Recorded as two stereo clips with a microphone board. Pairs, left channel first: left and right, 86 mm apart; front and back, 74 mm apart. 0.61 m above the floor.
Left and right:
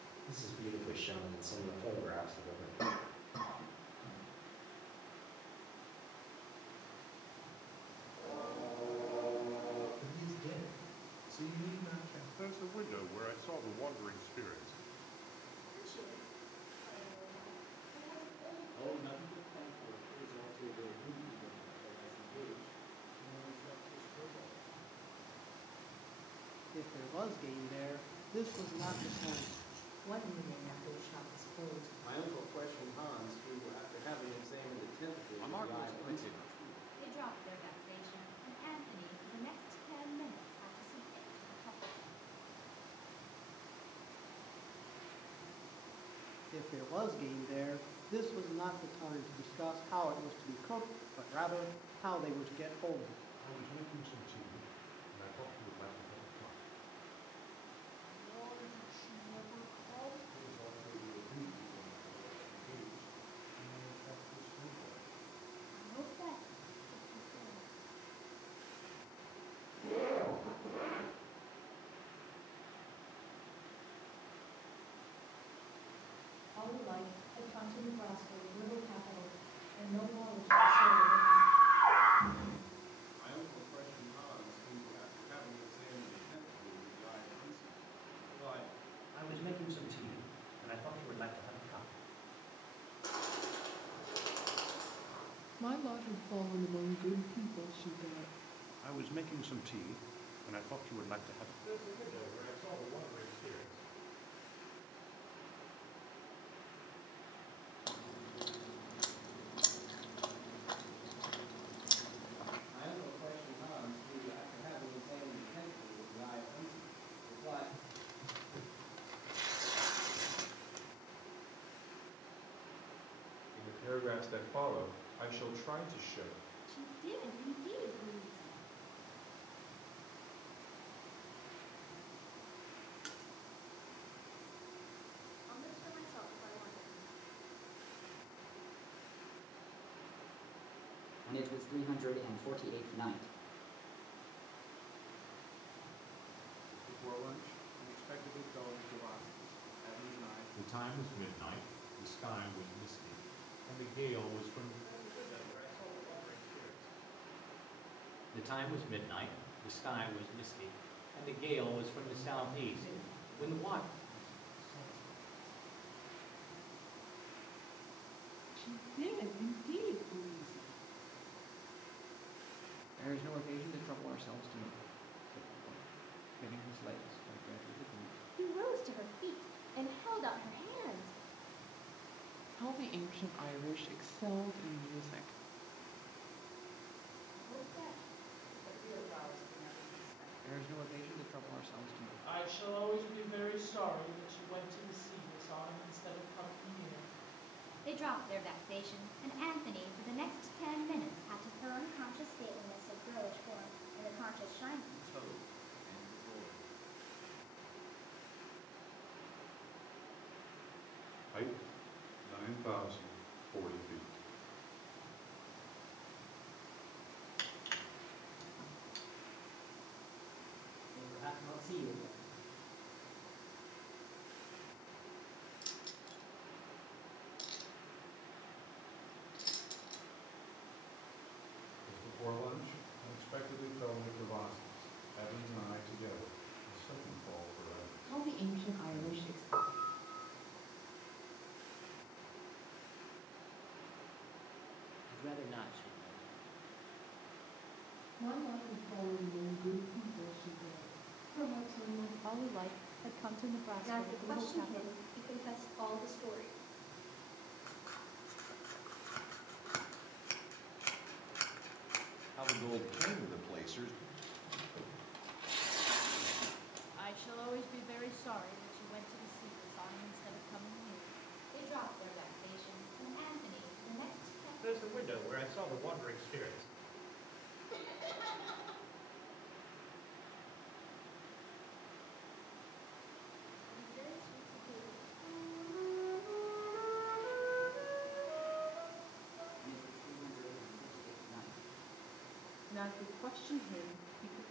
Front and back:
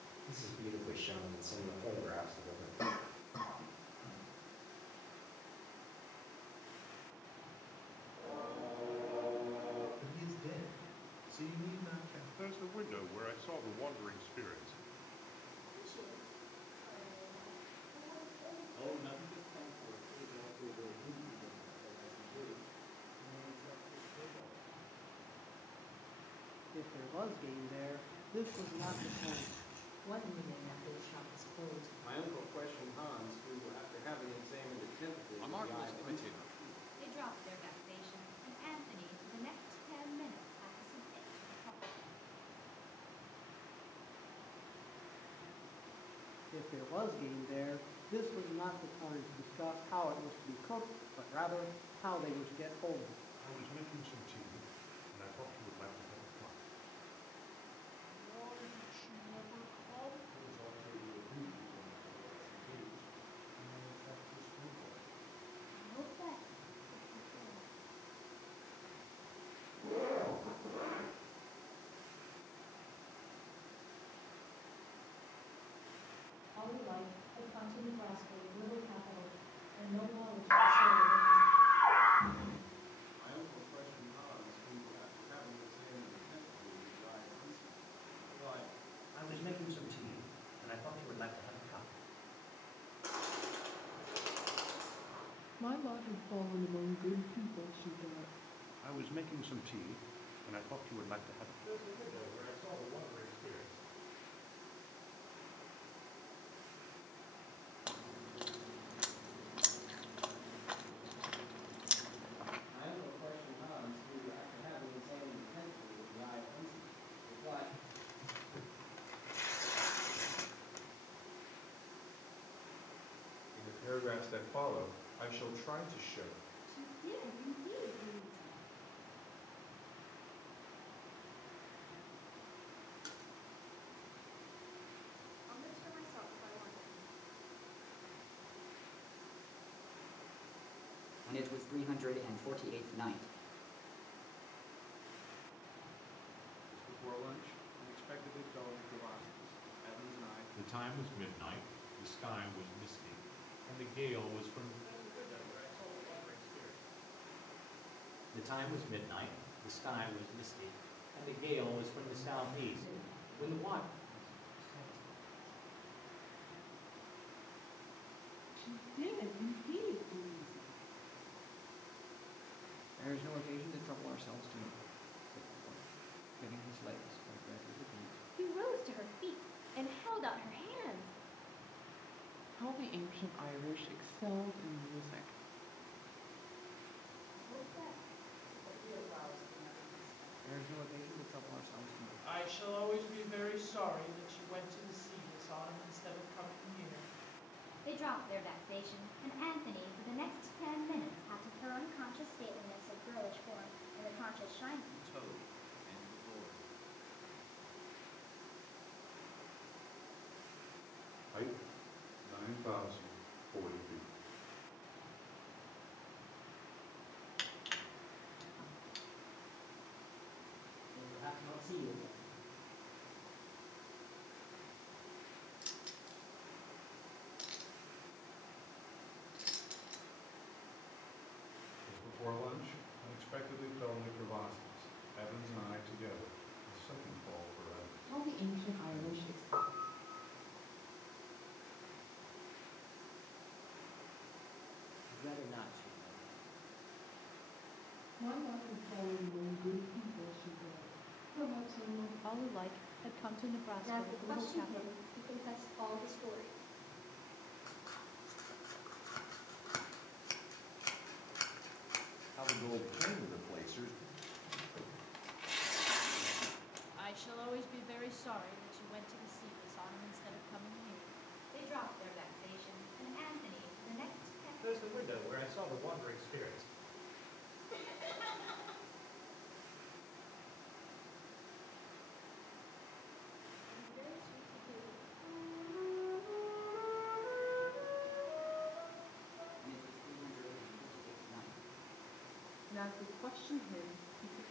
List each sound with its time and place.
0.3 s a man speaking: 165° right, 1.8 m
2.8 s a cough: 45° left, 2 m
8.0 s singing: 130° left, 2.5 m
10.0 s a man speaking: 120° left, 3 m
12.4 s a man speaking: 60° left, 0.7 m
15.7 s a woman speaking: 175° left, 4.5 m
18.8 s a man speaking: 95° left, 1.2 m
20.1 s a man speaking: 170° left, 4.5 m
26.7 s a man speaking: 175° left, 0.6 m
28.4 s tearing paper: 60° left, 1.1 m
30.0 s a woman speaking: 30° left, 1.7 m
32.0 s a man speaking: 60° left, 1.7 m
35.4 s a man speaking: 105° left, 0.7 m
37.0 s a woman speaking: 110° left, 1.3 m
41.8 s a snare drum: 70° left, 2.5 m
46.5 s a man speaking: 15° right, 0.8 m
53.4 s a man speaking: 95° left, 1.6 m
58.0 s a man speaking: 85° left, 1.0 m
60.3 s a man speaking: 155° left, 3 m
65.7 s a woman speaking: 35° left, 0.9 m
69.8 s a zipper: straight behind, 3.5 m
76.5 s a woman speaking: 160° right, 4 m
80.5 s a scream: 45° left, 1.1 m
83.2 s a man speaking: 170° right, 5 m
89.1 s a man speaking: 45° right, 2 m
93.0 s a bird: 130° left, 2.5 m
95.6 s a woman speaking: 15° left, 0.6 m
98.8 s a man speaking: 150° right, 0.6 m
101.6 s a man speaking: 155° right, 4 m
107.9 s chewing: 110° left, 0.5 m
112.7 s a man speaking: 155° right, 3.5 m
117.7 s tearing paper: 50° right, 0.5 m
123.6 s a man speaking: 45° right, 1.9 m
126.7 s a woman speaking: 10° left, 1.0 m
133.0 s a splash: 175° right, 1.2 m
135.5 s a woman speaking: 135° left, 1.3 m
141.3 s a man speaking: 90° left, 1.3 m
146.7 s a man speaking: 110° right, 1.1 m
150.6 s a man speaking: 105° left, 1.5 m
154.8 s a man speaking: 125° left, 2.5 m
158.3 s a man speaking: 160° left, 1.6 m
162.8 s a man speaking: 170° left, 4 m
168.6 s a woman speaking: 25° left, 1.0 m
173.0 s a man speaking: 50° left, 0.7 m
178.4 s a woman speaking: 110° right, 0.8 m
182.6 s a woman speaking: 155° right, 0.5 m
187.3 s a woman speaking: 175° left, 3 m
188.7 s a woman speaking: 175° left, 4 m
190.4 s a man speaking: 155° right, 0.8 m
192.2 s a woman speaking: 90° left, 3 m
197.8 s a woman speaking: 5° right, 1.0 m
201.6 s a woman speaking: 60° right, 0.9 m
204.9 s a man speaking: 95° right, 1.1 m
211.3 s a man speaking: 175° left, 2.5 m
217.4 s crushing: 90° left, 1.3 m
220.9 s a man speaking: 170° left, 5.5 m
225.6 s keys jangling: 110° left, 0.9 m
231.9 s a man speaking: 85° left, 2.0 m
238.1 s a woman speaking: 165° left, 3 m
239.5 s a piano: 175° left, 0.9 m
245.1 s a man speaking: 15° left, 0.9 m
248.2 s a woman speaking: 150° left, 3.5 m
252.2 s a woman speaking: 65° right, 0.7 m
253.8 s a woman speaking: 175° left, 2.5 m
257.7 s scissors: 35° left, 1.0 m
262.4 s a man speaking: 5° right, 1.0 m
264.0 s tearing paper: 95° right, 1.1 m
266.9 s a woman speaking: 90° left, 0.8 m
271.5 s a woman speaking: 65° left, 2.5 m
274.6 s a man speaking: 160° right, 1.6 m
277.7 s laughter: 55° left, 2.5 m
283.7 s a woman speaking: 160° left, 4 m
285.2 s a flute: 155° right, 3.5 m
289.6 s a man speaking: 50° left, 1.7 m
292.7 s a woman speaking: 30° left, 0.9 m